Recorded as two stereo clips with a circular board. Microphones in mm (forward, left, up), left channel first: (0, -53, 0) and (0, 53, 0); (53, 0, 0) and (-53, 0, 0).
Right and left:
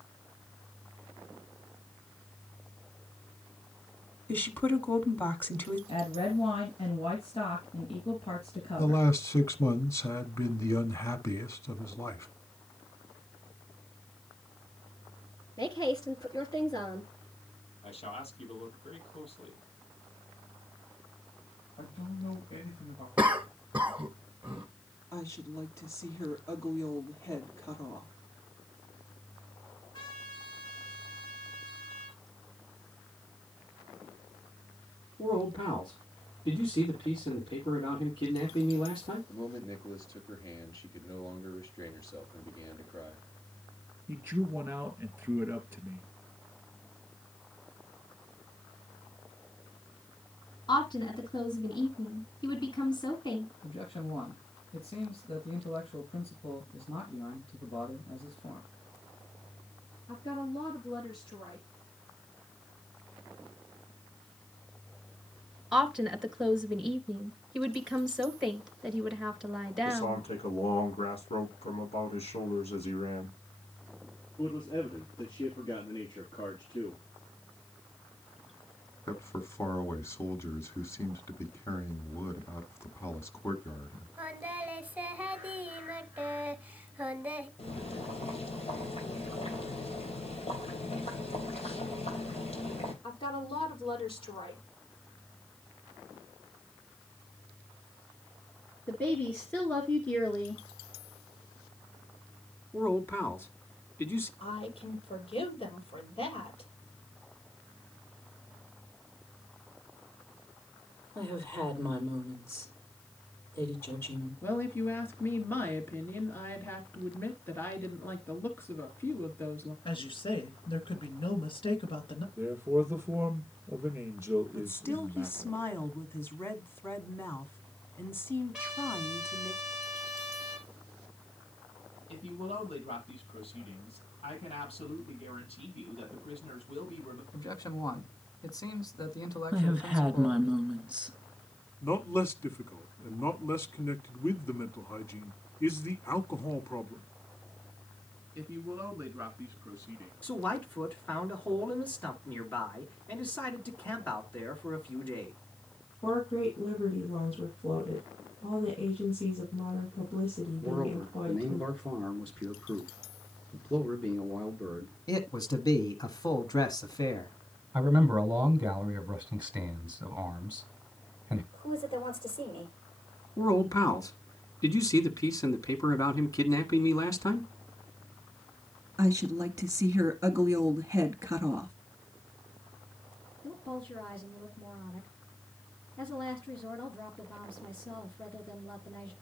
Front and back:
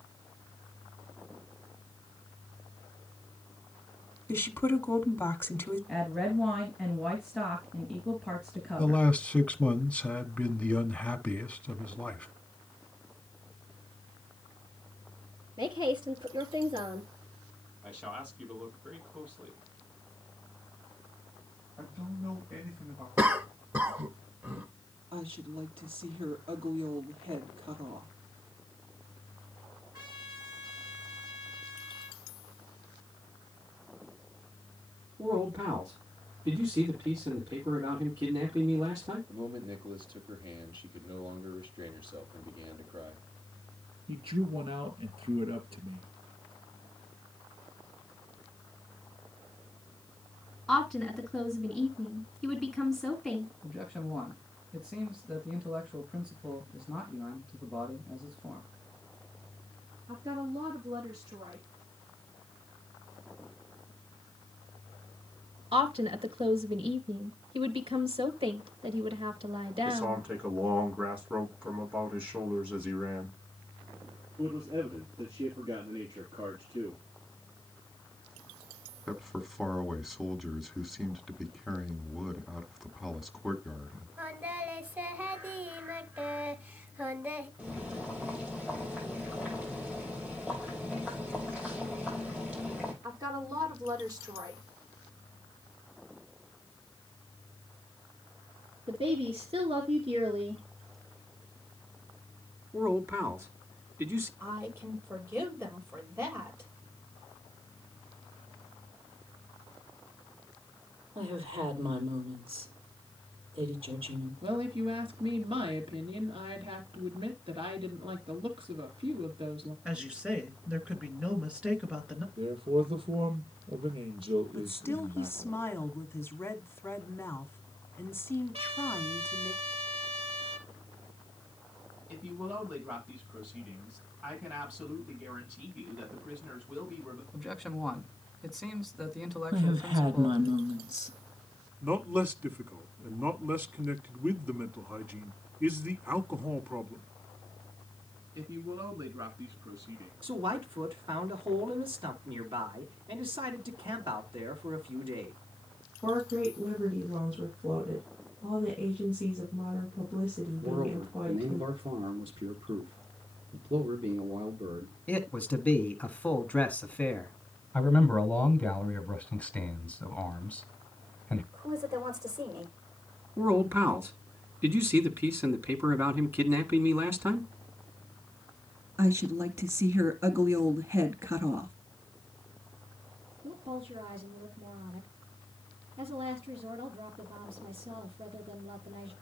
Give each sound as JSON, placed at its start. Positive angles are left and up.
{"t": 4.3, "sound": "a woman speaking", "azimuth_deg": -40, "distance_m": 1.1}
{"t": 5.9, "sound": "a woman speaking", "azimuth_deg": -95, "distance_m": 2.5}
{"t": 8.8, "sound": "a man speaking", "azimuth_deg": -65, "distance_m": 1.2}
{"t": 15.6, "sound": "a woman speaking", "azimuth_deg": -140, "distance_m": 4.0}
{"t": 17.8, "sound": "a man speaking", "azimuth_deg": -105, "distance_m": 5.5}
{"t": 21.8, "sound": "a man speaking", "azimuth_deg": -115, "distance_m": 8.0}
{"t": 23.2, "sound": "a cough", "azimuth_deg": 150, "distance_m": 1.1}
{"t": 25.1, "sound": "a woman speaking", "azimuth_deg": -150, "distance_m": 4.0}
{"t": 29.9, "sound": "a trumpet", "azimuth_deg": -135, "distance_m": 6.5}
{"t": 35.2, "sound": "a man speaking", "azimuth_deg": -125, "distance_m": 3.5}
{"t": 39.3, "sound": "a man speaking", "azimuth_deg": -140, "distance_m": 4.0}
{"t": 44.1, "sound": "a man speaking", "azimuth_deg": 160, "distance_m": 2.5}
{"t": 50.7, "sound": "a woman speaking", "azimuth_deg": -90, "distance_m": 2.0}
{"t": 53.6, "sound": "a man speaking", "azimuth_deg": -100, "distance_m": 2.5}
{"t": 60.1, "sound": "a woman speaking", "azimuth_deg": -130, "distance_m": 3.0}
{"t": 65.7, "sound": "a woman speaking", "azimuth_deg": 175, "distance_m": 2.0}
{"t": 69.8, "sound": "a man speaking", "azimuth_deg": -105, "distance_m": 6.0}
{"t": 74.4, "sound": "a man speaking", "azimuth_deg": -135, "distance_m": 3.5}
{"t": 79.1, "sound": "a man speaking", "azimuth_deg": -95, "distance_m": 1.4}
{"t": 84.2, "sound": "singing", "azimuth_deg": 135, "distance_m": 1.1}
{"t": 87.6, "sound": "boiling", "azimuth_deg": -105, "distance_m": 3.0}
{"t": 93.0, "sound": "a woman speaking", "azimuth_deg": -125, "distance_m": 6.0}
{"t": 98.9, "sound": "a woman speaking", "azimuth_deg": -165, "distance_m": 2.0}
{"t": 102.7, "sound": "a man speaking", "azimuth_deg": -140, "distance_m": 1.9}
{"t": 104.4, "sound": "a woman speaking", "azimuth_deg": -115, "distance_m": 5.0}
{"t": 111.2, "sound": "a woman speaking", "azimuth_deg": -155, "distance_m": 4.5}
{"t": 114.4, "sound": "a woman speaking", "azimuth_deg": -155, "distance_m": 2.5}
{"t": 119.8, "sound": "a woman speaking", "azimuth_deg": -100, "distance_m": 2.5}
{"t": 122.3, "sound": "a man speaking", "azimuth_deg": 160, "distance_m": 3.5}
{"t": 124.5, "sound": "a woman speaking", "azimuth_deg": -45, "distance_m": 1.3}
{"t": 128.5, "sound": "a trumpet", "azimuth_deg": 175, "distance_m": 2.5}
{"t": 132.1, "sound": "a woman speaking", "azimuth_deg": -105, "distance_m": 7.0}
{"t": 137.3, "sound": "a man speaking", "azimuth_deg": -90, "distance_m": 1.4}
{"t": 139.5, "sound": "a woman speaking", "azimuth_deg": 165, "distance_m": 2.0}
{"t": 141.8, "sound": "a man speaking", "azimuth_deg": -130, "distance_m": 1.2}
{"t": 148.3, "sound": "a woman speaking", "azimuth_deg": 150, "distance_m": 2.0}
{"t": 150.2, "sound": "a man speaking", "azimuth_deg": -160, "distance_m": 2.5}
{"t": 156.0, "sound": "a woman speaking", "azimuth_deg": -100, "distance_m": 5.0}
{"t": 160.6, "sound": "a man speaking", "azimuth_deg": -170, "distance_m": 1.9}
{"t": 165.1, "sound": "a man speaking", "azimuth_deg": -70, "distance_m": 1.4}
{"t": 167.7, "sound": "a man speaking", "azimuth_deg": 55, "distance_m": 1.2}
{"t": 171.5, "sound": "a woman speaking", "azimuth_deg": -125, "distance_m": 8.0}
{"t": 173.4, "sound": "a man speaking", "azimuth_deg": -125, "distance_m": 1.5}
{"t": 179.0, "sound": "a woman speaking", "azimuth_deg": 140, "distance_m": 1.8}
{"t": 183.4, "sound": "a woman speaking", "azimuth_deg": -165, "distance_m": 2.5}